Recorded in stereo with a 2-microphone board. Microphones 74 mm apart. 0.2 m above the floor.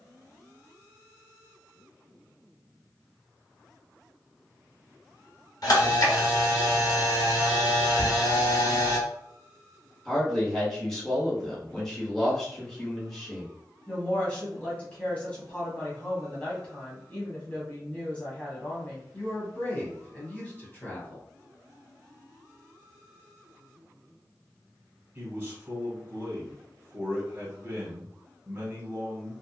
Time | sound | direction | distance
5.6 | a camera shutter | 60° left (ahead or behind) | 1.4 m
8.0 | a toilet flushing | 25° right (ahead or behind) | 0.6 m
10.1 | a man speaking | 5° left (ahead or behind) | 1.6 m
13.9 | a woman speaking | 20° left (ahead or behind) | 1.2 m
19.1 | a man speaking | 25° left (ahead or behind) | 1.3 m
25.1 | a man speaking | 25° right (ahead or behind) | 1.2 m